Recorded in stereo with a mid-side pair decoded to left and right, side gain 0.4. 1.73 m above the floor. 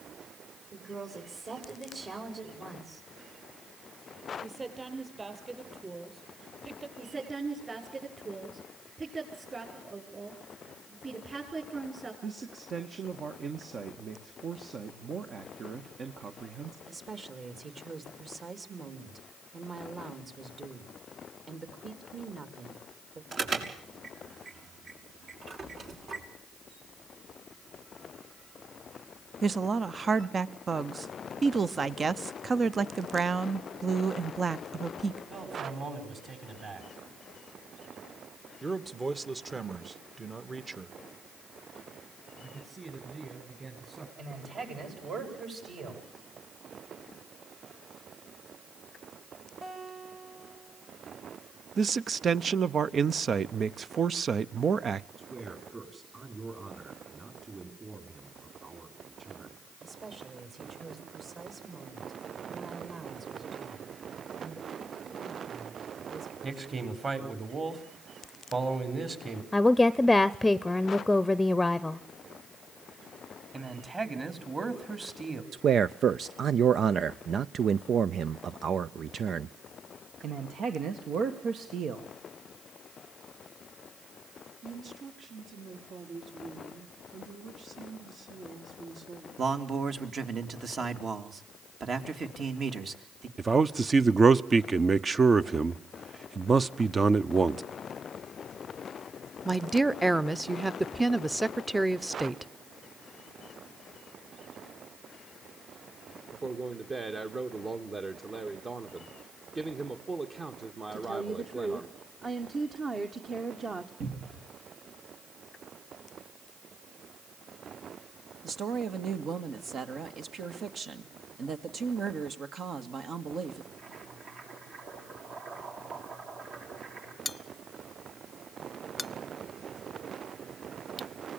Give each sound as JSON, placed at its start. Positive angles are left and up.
{"t": 0.7, "sound": "a woman speaking", "azimuth_deg": -45, "distance_m": 6.0}
{"t": 4.4, "sound": "a woman speaking", "azimuth_deg": -30, "distance_m": 6.0}
{"t": 7.0, "sound": "a woman speaking", "azimuth_deg": -30, "distance_m": 7.5}
{"t": 12.2, "sound": "a man speaking", "azimuth_deg": -55, "distance_m": 1.9}
{"t": 16.9, "sound": "a woman speaking", "azimuth_deg": -40, "distance_m": 3.5}
{"t": 23.3, "sound": "an alarm", "azimuth_deg": -60, "distance_m": 5.5}
{"t": 25.4, "sound": "a squeak", "azimuth_deg": -55, "distance_m": 3.0}
{"t": 29.4, "sound": "a woman speaking", "azimuth_deg": -40, "distance_m": 0.9}
{"t": 35.3, "sound": "a man speaking", "azimuth_deg": -55, "distance_m": 9.5}
{"t": 38.6, "sound": "a man speaking", "azimuth_deg": -30, "distance_m": 1.8}
{"t": 42.4, "sound": "a man speaking", "azimuth_deg": -35, "distance_m": 6.5}
{"t": 44.2, "sound": "a man speaking", "azimuth_deg": -60, "distance_m": 9.5}
{"t": 49.6, "sound": "a guitar", "azimuth_deg": -65, "distance_m": 9.5}
{"t": 51.8, "sound": "a man speaking", "azimuth_deg": -50, "distance_m": 0.8}
{"t": 55.2, "sound": "a man speaking", "azimuth_deg": -35, "distance_m": 5.5}
{"t": 59.8, "sound": "a woman speaking", "azimuth_deg": -45, "distance_m": 6.0}
{"t": 66.4, "sound": "a man speaking", "azimuth_deg": -40, "distance_m": 5.0}
{"t": 69.5, "sound": "a woman speaking", "azimuth_deg": 20, "distance_m": 0.8}
{"t": 73.5, "sound": "a man speaking", "azimuth_deg": -35, "distance_m": 4.5}
{"t": 75.5, "sound": "a man speaking", "azimuth_deg": -60, "distance_m": 0.5}
{"t": 80.2, "sound": "a man speaking", "azimuth_deg": -70, "distance_m": 1.8}
{"t": 84.6, "sound": "a woman speaking", "azimuth_deg": -65, "distance_m": 5.0}
{"t": 89.4, "sound": "a man speaking", "azimuth_deg": -50, "distance_m": 3.0}
{"t": 93.4, "sound": "a man speaking", "azimuth_deg": -35, "distance_m": 1.0}
{"t": 99.5, "sound": "a woman speaking", "azimuth_deg": -10, "distance_m": 1.0}
{"t": 106.3, "sound": "a man speaking", "azimuth_deg": -35, "distance_m": 1.9}
{"t": 110.9, "sound": "a woman speaking", "azimuth_deg": -40, "distance_m": 1.8}
{"t": 114.0, "sound": "a cupboard door", "azimuth_deg": -70, "distance_m": 3.0}
{"t": 118.4, "sound": "a woman speaking", "azimuth_deg": -60, "distance_m": 2.0}
{"t": 123.7, "sound": "boiling", "azimuth_deg": -60, "distance_m": 9.0}
{"t": 127.2, "sound": "a bell", "azimuth_deg": 35, "distance_m": 0.7}